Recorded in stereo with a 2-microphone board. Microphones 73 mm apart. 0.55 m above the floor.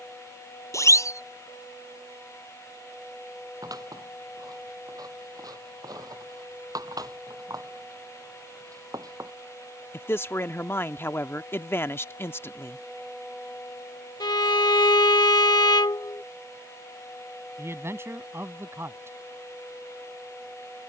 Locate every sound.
0.7 s a siren: 45° left (ahead or behind)
3.6 s scissors: 60° right (ahead or behind)
9.9 s a man speaking: 35° left (ahead or behind)
14.2 s a violin: 85° left
17.6 s a man speaking: 35° right (ahead or behind)